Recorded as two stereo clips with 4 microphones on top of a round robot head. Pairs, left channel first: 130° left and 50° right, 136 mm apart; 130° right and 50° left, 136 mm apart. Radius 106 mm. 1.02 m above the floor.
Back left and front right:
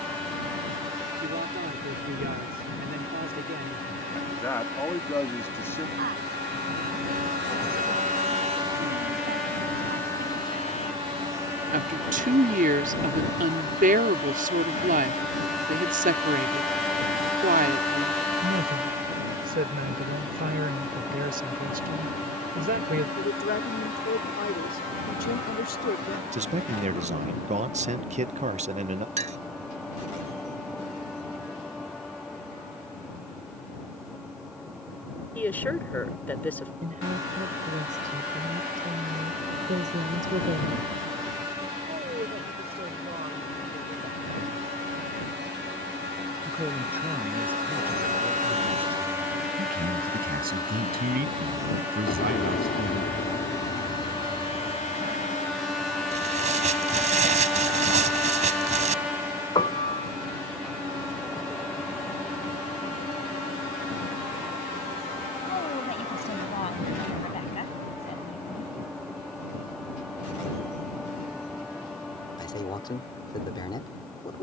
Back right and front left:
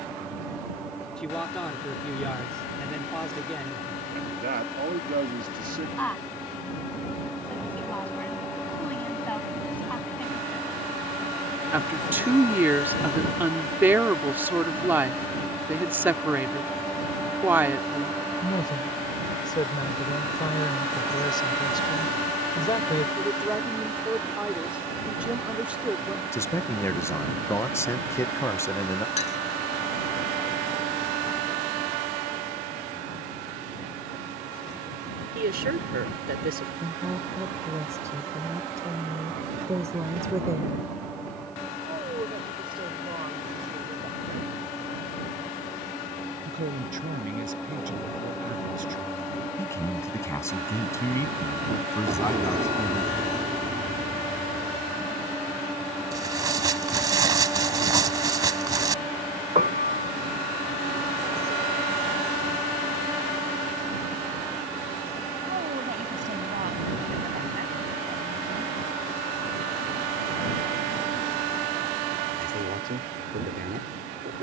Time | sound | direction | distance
1.2 | a man speaking | 45° right | ?
4.1 | a man speaking | 55° left | ?
6.0 | a woman speaking | 50° right | ?
11.7 | a woman speaking | 25° right | ?
18.4 | a woman speaking | 70° right | ?
23.2 | a woman speaking | 135° left | ?
26.3 | a man speaking | 60° right | ?
29.2 | a clink | 90° right | ?
35.4 | a woman speaking | 50° left | ?
36.8 | a woman speaking | 20° right | ?
41.8 | a woman speaking | 5° right | ?
46.5 | a man speaking | 25° left | ?
49.6 | a man speaking | 60° right | ?
52.1 | an explosion | 110° left | ?
56.1 | tearing paper | 15° right | ?
59.5 | a piano | 80° left | ?
65.4 | a woman speaking | 85° left | ?
72.4 | a man speaking | 70° left | ?